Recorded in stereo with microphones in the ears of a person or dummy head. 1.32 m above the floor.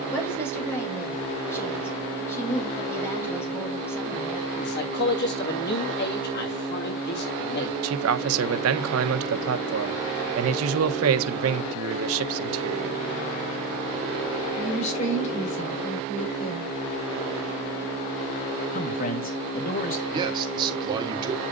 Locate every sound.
0.1 s a woman speaking: 15° left (ahead or behind), 7 m
4.5 s a man speaking: 55° left (ahead or behind), 2.5 m
7.8 s a man speaking: 80° right, 1.3 m
14.6 s a woman speaking: 40° left (ahead or behind), 5.5 m
18.7 s a man speaking: 45° left (ahead or behind), 1.7 m
20.1 s a man speaking: 25° right (ahead or behind), 3 m